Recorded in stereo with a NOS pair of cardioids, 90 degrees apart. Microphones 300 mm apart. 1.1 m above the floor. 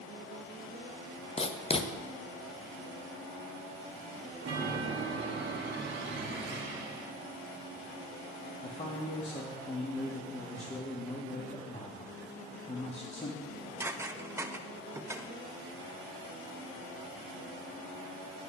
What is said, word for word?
find yourself on a move that there's really nowhere to go. You must simply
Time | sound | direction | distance
1.4 | writing | 20° left | 0.8 m
4.4 | a chime | 40° right | 1.7 m
8.6 | a man speaking | 25° left | 1.4 m
13.4 | dishes clattering | 10° right | 0.6 m